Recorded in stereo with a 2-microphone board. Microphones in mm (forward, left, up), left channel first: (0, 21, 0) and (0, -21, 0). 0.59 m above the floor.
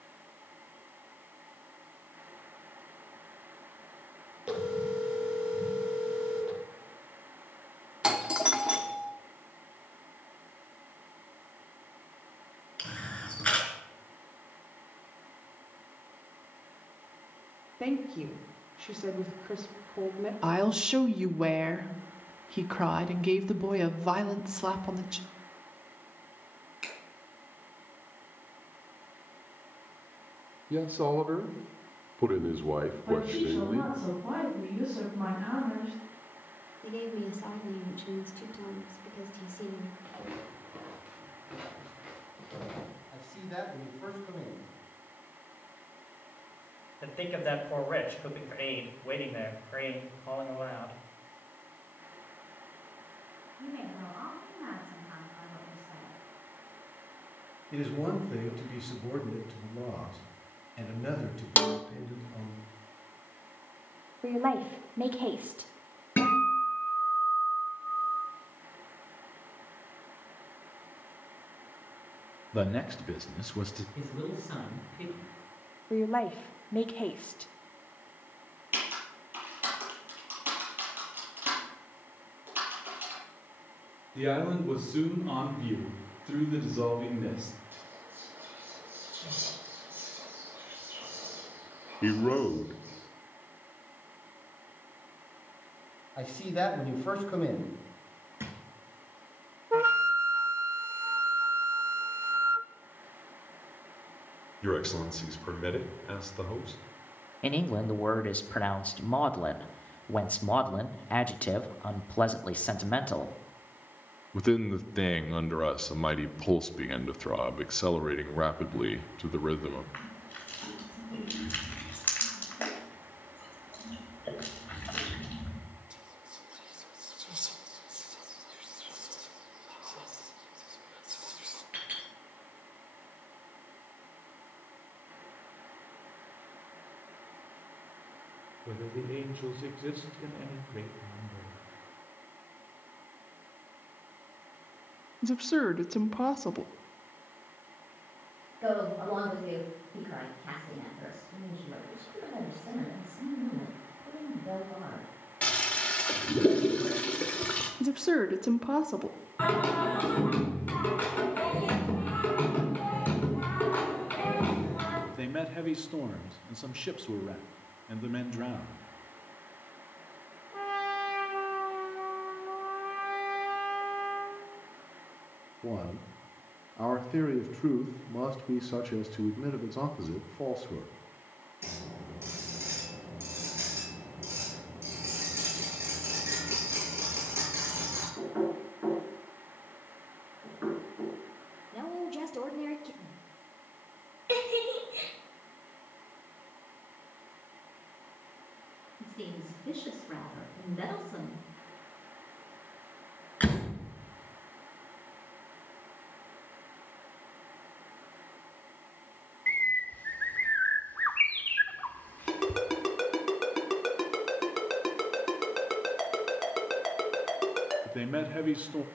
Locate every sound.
4.5 s a phone ringing: 20° right (ahead or behind), 9 m
8.0 s a doorbell: 20° right (ahead or behind), 1.4 m
12.8 s a camera shutter: 30° left (ahead or behind), 3.5 m
17.8 s a woman speaking: 20° right (ahead or behind), 1.6 m
20.4 s a woman speaking: 15° right (ahead or behind), 1.1 m
26.8 s a finger snap: 10° right (ahead or behind), 4 m
30.7 s a man speaking: 50° right (ahead or behind), 1.3 m
33.1 s a woman speaking: 20° right (ahead or behind), 5 m
36.8 s a woman speaking: 55° left (ahead or behind), 2 m
40.0 s footsteps: 40° right (ahead or behind), 4.5 m; by 42.9 s 15° left (ahead or behind), 4.5 m
43.1 s a man speaking: 20° left (ahead or behind), 4.5 m
47.0 s a man speaking: 55° left (ahead or behind), 3 m
53.6 s a woman speaking: 45° right (ahead or behind), 7 m
57.7 s a man speaking: 10° left (ahead or behind), 2.5 m
61.6 s a snare drum: 40° left (ahead or behind), 1.2 m
64.2 s a woman speaking: 45° right (ahead or behind), 1.4 m
66.2 s a guitar: 60° left (ahead or behind), 4.5 m
72.5 s a man speaking: 15° left (ahead or behind), 0.8 m
74.0 s a man speaking: 45° left (ahead or behind), 6 m
75.9 s a woman speaking: 35° left (ahead or behind), 0.8 m
78.7 s typing on a keyboard: 45° right (ahead or behind), 6 m
84.2 s a man speaking: 25° right (ahead or behind), 7 m
87.7 s whispering: 65° right (ahead or behind), 2.5 m
92.0 s a man speaking: 40° left (ahead or behind), 1.2 m
96.2 s a man speaking: 35° left (ahead or behind), 2.5 m
98.4 s a drawer: 85° right, 2.5 m
99.7 s a flute: 70° right (ahead or behind), 0.6 m
104.6 s a man speaking: 20° left (ahead or behind), 2.0 m
107.4 s a man speaking: 35° left (ahead or behind), 0.9 m
114.3 s a man speaking: 10° left (ahead or behind), 0.7 m
119.9 s crushing: 50° left (ahead or behind), 3.5 m
125.9 s whispering: 20° right (ahead or behind), 1.7 m
131.7 s a clink: 30° right (ahead or behind), 9.5 m
138.7 s a man speaking: 40° right (ahead or behind), 2 m
145.2 s a woman speaking: 5° left (ahead or behind), 0.6 m
148.6 s a woman speaking: 55° right (ahead or behind), 4.5 m
155.4 s a toilet flushing: 35° left (ahead or behind), 1.6 m
157.8 s a woman speaking: 15° right (ahead or behind), 0.7 m
159.4 s singing: 50° left (ahead or behind), 5 m
165.1 s a man speaking: 25° right (ahead or behind), 1.1 m
170.5 s a trumpet: 15° left (ahead or behind), 8.5 m
175.6 s a man speaking: 10° left (ahead or behind), 1.0 m
181.6 s a clink: 65° right (ahead or behind), 7 m
188.2 s knocking: 50° right (ahead or behind), 6.5 m
191.7 s a woman speaking: 5° right (ahead or behind), 1.5 m
194.3 s a giggle: 80° right, 3.5 m
199.0 s a woman speaking: 30° left (ahead or behind), 8.5 m
203.4 s a door slam: 45° left (ahead or behind), 7 m
209.5 s a bird: 45° left (ahead or behind), 0.6 m
212.3 s a ringtone: 5° left (ahead or behind), 2.5 m
217.8 s a man speaking: 40° right (ahead or behind), 1.2 m